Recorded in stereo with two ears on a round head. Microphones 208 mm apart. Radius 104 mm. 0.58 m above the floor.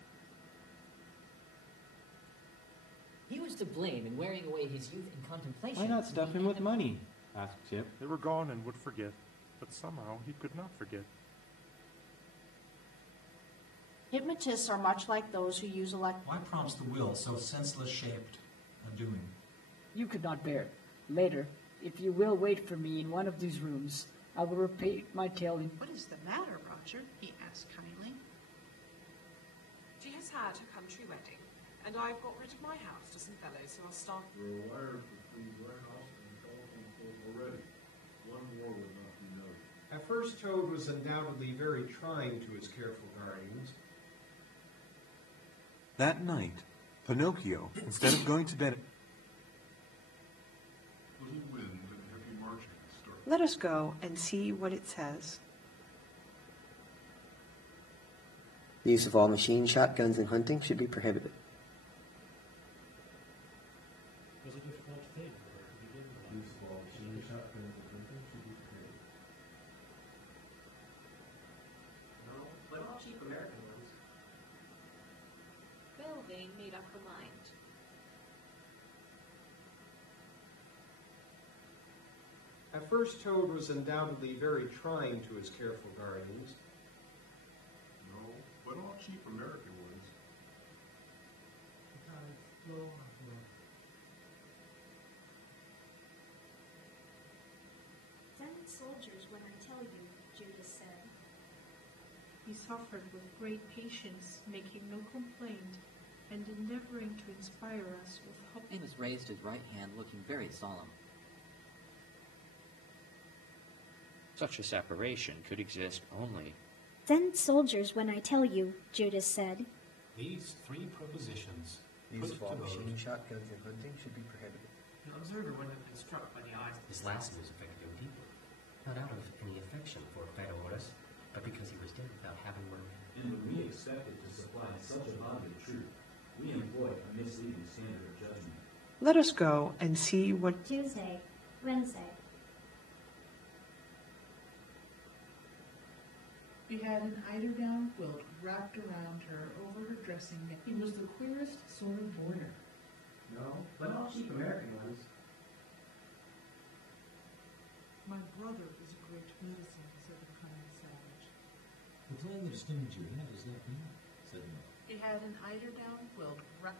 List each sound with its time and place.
3.3 s a man speaking: 45° right (ahead or behind), 2 m; by 6.8 s 5° right (ahead or behind), 4.5 m
5.8 s a man speaking: 25° left (ahead or behind), 1.1 m
8.0 s a man speaking: 10° right (ahead or behind), 0.7 m
14.1 s a woman speaking: 20° left (ahead or behind), 1.6 m
16.2 s a man speaking: 75° left (ahead or behind), 5.5 m
19.9 s a man speaking: 15° left (ahead or behind), 1.0 m
25.8 s a woman speaking: 70° right (ahead or behind), 1.8 m
30.0 s a woman speaking: 70° left (ahead or behind), 2.5 m
34.3 s a man speaking: 70° left (ahead or behind), 6.5 m
39.9 s a man speaking: 45° left (ahead or behind), 3 m
46.0 s a man speaking: 15° left (ahead or behind), 0.7 m
47.8 s a sneeze: 75° left (ahead or behind), 6 m
51.2 s a man speaking: 75° left (ahead or behind), 5 m
53.3 s a woman speaking: centre (ahead or behind), 0.8 m
58.9 s a man speaking: 15° left (ahead or behind), 0.8 m
64.4 s a man speaking: 40° left (ahead or behind), 9.5 m
66.3 s a man speaking: 40° left (ahead or behind), 5.5 m
72.2 s a man speaking: 80° left, 7.5 m
76.0 s a woman speaking: 5° left (ahead or behind), 5.5 m
82.7 s a man speaking: 65° left (ahead or behind), 2.5 m
88.0 s a man speaking: 70° left (ahead or behind), 6 m
91.9 s a man speaking: 45° left (ahead or behind), 6.5 m
98.4 s a woman speaking: 25° left (ahead or behind), 4.5 m
102.5 s a woman speaking: 5° left (ahead or behind), 6 m
108.7 s a man speaking: 20° right (ahead or behind), 1.1 m
114.4 s a man speaking: 30° right (ahead or behind), 0.6 m
117.1 s a woman speaking: 30° left (ahead or behind), 0.6 m
120.2 s a man speaking: centre (ahead or behind), 5 m
122.1 s a man speaking: 15° left (ahead or behind), 3 m
125.0 s a man speaking: 70° left (ahead or behind), 3.5 m
126.9 s a man speaking: 45° left (ahead or behind), 3 m
133.2 s a man speaking: 85° left, 7 m
139.0 s a woman speaking: 5° left (ahead or behind), 0.8 m
140.6 s a woman speaking: 10° left (ahead or behind), 8.5 m
146.7 s a woman speaking: 35° left (ahead or behind), 8.5 m
150.7 s a woman speaking: 75° left (ahead or behind), 9 m
153.3 s a man speaking: 65° left (ahead or behind), 7.5 m
158.1 s a woman speaking: 60° left (ahead or behind), 5.5 m
162.1 s a man speaking: 30° left (ahead or behind), 6 m
164.9 s a woman speaking: 60° left (ahead or behind), 2.5 m